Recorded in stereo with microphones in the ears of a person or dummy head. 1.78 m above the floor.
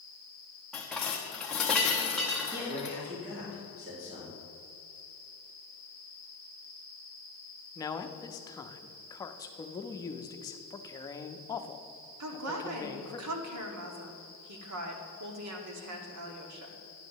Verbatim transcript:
"What have you got?" said some. Now at this time, carts were little used except for carrying offal. "How glad I am you've come, Karamazov," he cried, holding out his hand to Alyosha.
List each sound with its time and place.
0.7 s dishes clattering: 5° left (ahead or behind), 0.8 m
2.4 s a man speaking: 25° right (ahead or behind), 3 m
7.8 s a man speaking: 15° left (ahead or behind), 0.5 m
12.2 s a woman speaking: 80° right, 1.3 m